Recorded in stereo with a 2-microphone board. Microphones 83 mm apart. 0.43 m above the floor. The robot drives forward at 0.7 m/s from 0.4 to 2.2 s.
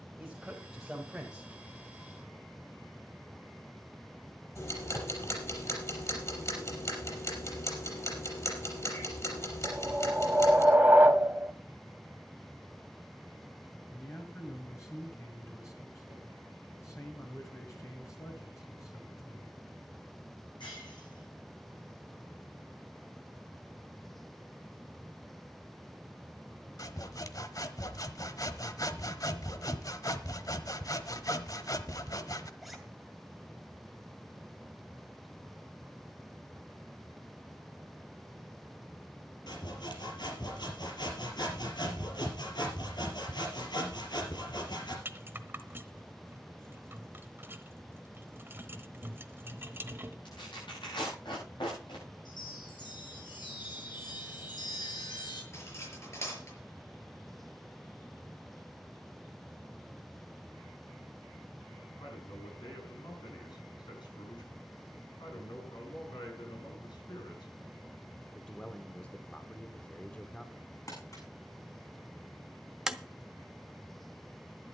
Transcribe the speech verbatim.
He's cooked to some prince. In the afternoon, he soon came to a soapstone, the same on which we exchanged sledges, said the twin. I don't know what day of the month it is, said Scrooge. I don't know how long I have been among the spirits. The dwelling was the property of the Fairy Jocasta.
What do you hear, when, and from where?
0.2 s a man speaking: 5° right (ahead or behind), 2 m
4.5 s ticking: 40° left (ahead or behind), 5 m
9.6 s a whoosh: 20° right (ahead or behind), 0.9 m
13.9 s a man speaking: 40° left (ahead or behind), 2 m
20.6 s breaking glass: 90° left, 9 m
26.8 s sawing: 50° left (ahead or behind), 1.0 m
32.6 s a zipper: centre (ahead or behind), 2 m
39.5 s sawing: 65° left (ahead or behind), 3.5 m
45.0 s a rattle: 30° right (ahead or behind), 0.9 m
50.2 s tearing paper: 85° left, 9.5 m
52.2 s a chime: 65° left (ahead or behind), 5 m
55.5 s cutlery clinking: 35° left (ahead or behind), 5 m
62.0 s a man speaking: 70° left (ahead or behind), 5.5 m
68.3 s a man speaking: 15° left (ahead or behind), 1.0 m
70.9 s crumpling: 45° left (ahead or behind), 7.5 m
72.9 s tapping: 5° right (ahead or behind), 0.7 m